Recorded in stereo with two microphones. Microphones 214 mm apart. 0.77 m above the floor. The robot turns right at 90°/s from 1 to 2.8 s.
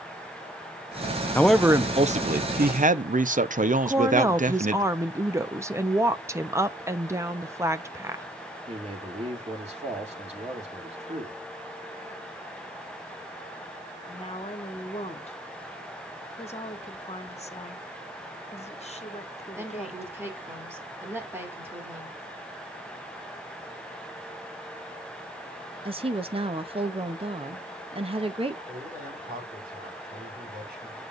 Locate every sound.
1.4 s a man speaking: 165° left, 0.6 m; by 4.8 s 65° right, 0.6 m
3.9 s a woman speaking: 15° right (ahead or behind), 0.6 m
8.7 s a man speaking: 30° right (ahead or behind), 1.9 m
14.1 s a woman speaking: 30° left (ahead or behind), 1.2 m
19.6 s a woman speaking: 10° right (ahead or behind), 1.8 m
25.9 s a woman speaking: 25° right (ahead or behind), 0.7 m
28.7 s a man speaking: 45° right (ahead or behind), 4 m